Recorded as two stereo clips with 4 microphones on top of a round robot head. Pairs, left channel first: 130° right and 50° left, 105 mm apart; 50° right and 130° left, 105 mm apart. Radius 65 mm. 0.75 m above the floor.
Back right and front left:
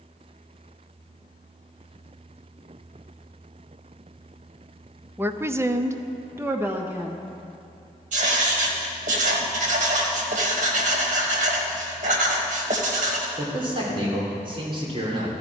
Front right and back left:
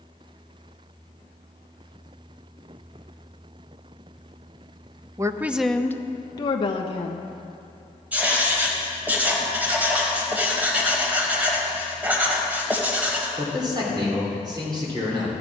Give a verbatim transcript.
Work resumed. Doorbell again. If this technique seems secure enough,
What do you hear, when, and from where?
5.2 s a woman speaking: 105° left, 0.5 m; by 7.2 s 20° right, 1.1 m
8.1 s writing: 55° left, 1.3 m
13.4 s a man speaking: 85° left, 3 m